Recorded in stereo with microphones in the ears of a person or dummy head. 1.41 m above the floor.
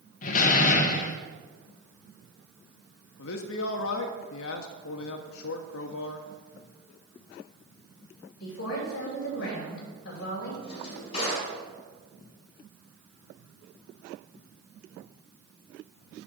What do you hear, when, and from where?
0.2 s a door slam: 45° left (ahead or behind), 0.8 m
3.2 s a man speaking: 80° left, 0.7 m
8.4 s a woman speaking: 60° left (ahead or behind), 2.5 m
10.6 s a drawer: 35° left (ahead or behind), 4 m